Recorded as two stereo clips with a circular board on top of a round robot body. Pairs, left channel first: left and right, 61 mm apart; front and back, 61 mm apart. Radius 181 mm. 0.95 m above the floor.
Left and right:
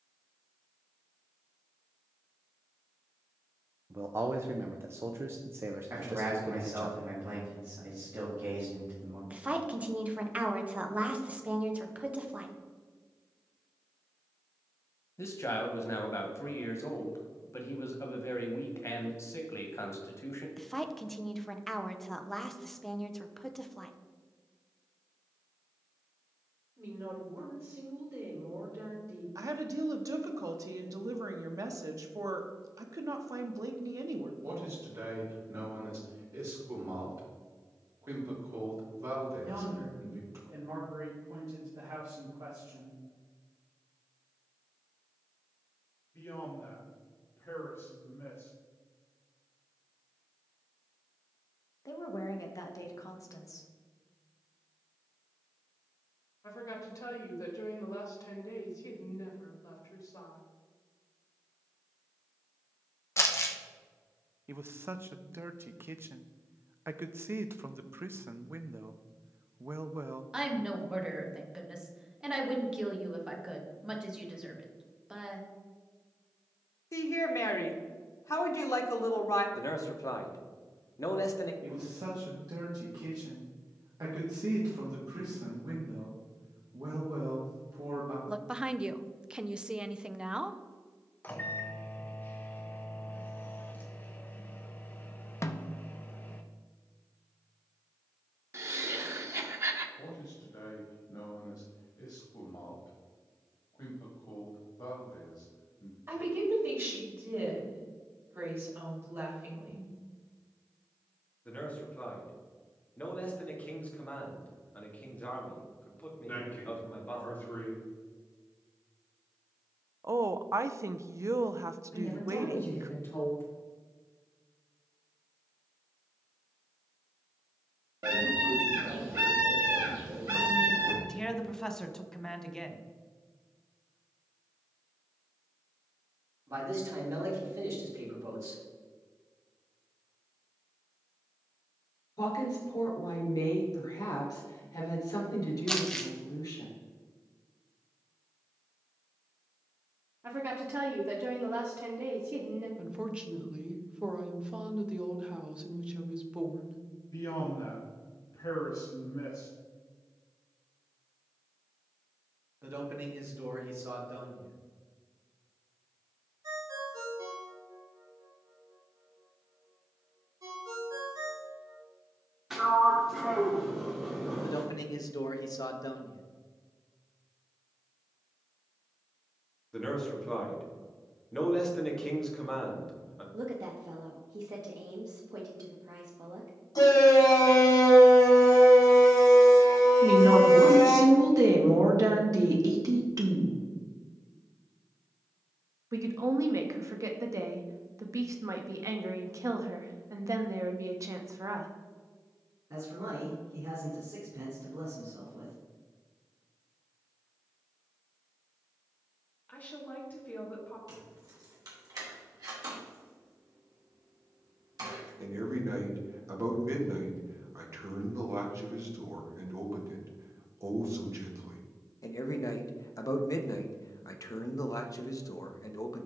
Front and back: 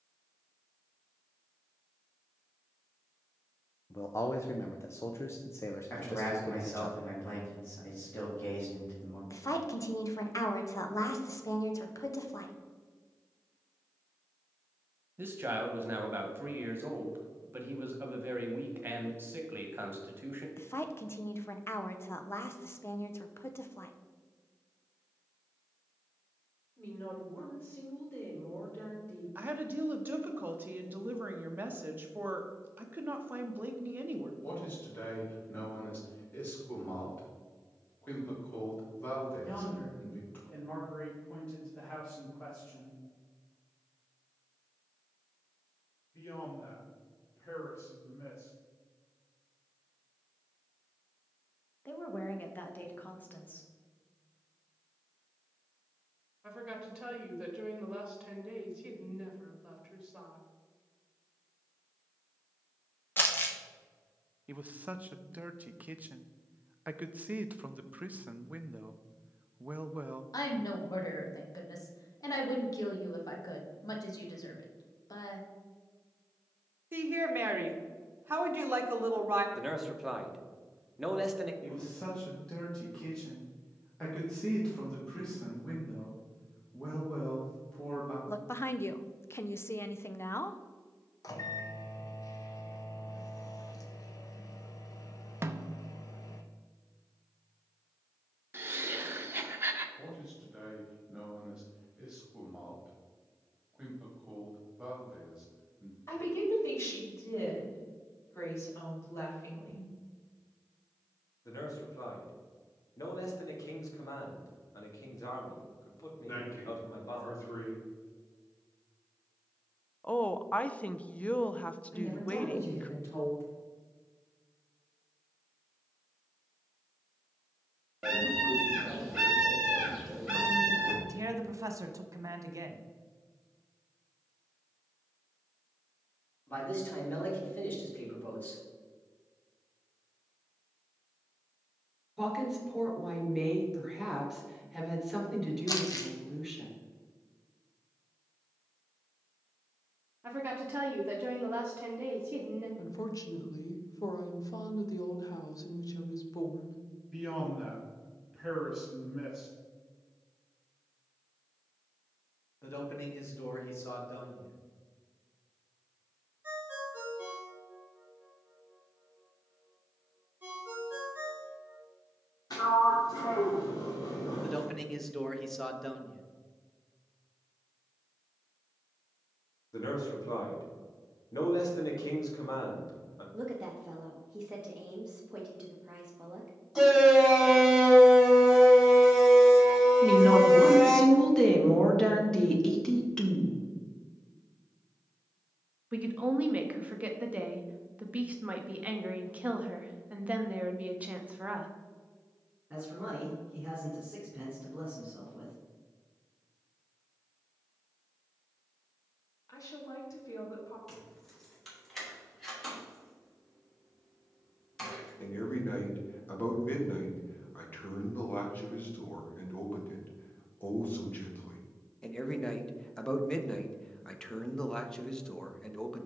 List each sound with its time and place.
3.9 s a man speaking: 45° right, 0.6 m
5.9 s a man speaking: 55° right, 2.5 m
9.3 s a woman speaking: 25° right, 1.3 m
15.2 s a man speaking: 130° left, 1.3 m
20.6 s a woman speaking: 5° left, 1.0 m
26.8 s a woman speaking: 55° right, 3.5 m
29.4 s a woman speaking: 120° right, 1.1 m
34.4 s a man speaking: 60° right, 3.5 m
39.4 s a man speaking: 70° right, 2 m
46.1 s a man speaking: 40° left, 3.5 m
51.9 s a woman speaking: 60° left, 1.2 m
56.4 s a woman speaking: 95° left, 2 m
63.2 s crumpling: 55° left, 1.4 m
64.5 s a man speaking: 125° right, 0.8 m
70.3 s a woman speaking: 15° right, 1.6 m
76.9 s a woman speaking: 125° left, 1.0 m
79.5 s a man speaking: 95° left, 1.3 m
81.6 s a man speaking: 75° right, 2.0 m
88.3 s a woman speaking: 20° right, 0.7 m
91.2 s a microwave: 30° left, 0.6 m
95.4 s a snare drum: 130° left, 0.5 m
98.5 s laughter: 130° right, 1.2 m
100.0 s a man speaking: 100° left, 2 m
106.1 s a woman speaking: 40° right, 3.5 m
111.5 s a man speaking: 25° left, 2.5 m
116.2 s a man speaking: 35° left, 4 m
120.0 s a woman speaking: 65° right, 0.6 m
121.9 s a woman speaking: 45° left, 3.5 m
128.0 s a scream: 100° right, 1.9 m
131.0 s a man speaking: 170° left, 1.2 m
136.5 s a man speaking: 60° right, 4 m
142.2 s a woman speaking: 95° left, 4 m
145.7 s crumpling: 10° left, 1.4 m
150.2 s a woman speaking: 130° right, 1.2 m
152.8 s a woman speaking: 15° right, 1.0 m
157.1 s a man speaking: 85° left, 4 m
162.6 s a man speaking: 45° right, 2.5 m
166.4 s a ringtone: 115° right, 3.5 m
172.5 s a sliding door: 10° right, 0.6 m
174.4 s a man speaking: 85° left, 1.0 m
179.7 s a man speaking: 5° left, 2.5 m
183.3 s a woman speaking: 105° right, 1.2 m
186.8 s a shout: 95° left, 2.5 m
190.0 s a woman speaking: 80° right, 2 m
195.9 s a woman speaking: 115° right, 1.0 m
202.7 s a man speaking: 115° right, 3.5 m
209.5 s a woman speaking: 25° left, 2 m
210.9 s keys jangling: 85° right, 3 m
215.2 s a man speaking: 55° right, 2 m
222.0 s a man speaking: 80° left, 1.1 m